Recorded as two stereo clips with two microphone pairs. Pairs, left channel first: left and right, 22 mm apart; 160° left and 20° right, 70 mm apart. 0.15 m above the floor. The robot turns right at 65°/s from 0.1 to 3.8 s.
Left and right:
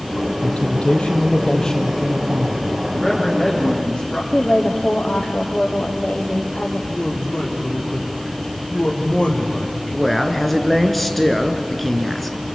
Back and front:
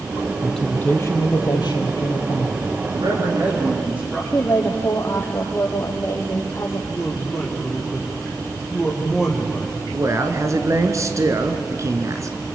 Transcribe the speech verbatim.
The temptation of evasion can come. Reverend Edward instructed. He laid a full offer of little and amazing as a... You are right, Lord. You are more than right. Well, has it lain still? The king asked.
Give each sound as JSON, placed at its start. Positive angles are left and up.
{"t": 0.4, "sound": "a man speaking", "azimuth_deg": 65, "distance_m": 4.5}
{"t": 2.9, "sound": "a man speaking", "azimuth_deg": -10, "distance_m": 9.5}
{"t": 4.3, "sound": "a woman speaking", "azimuth_deg": 105, "distance_m": 4.5}
{"t": 6.9, "sound": "a man speaking", "azimuth_deg": 60, "distance_m": 4.5}
{"t": 9.9, "sound": "a man speaking", "azimuth_deg": 5, "distance_m": 2.5}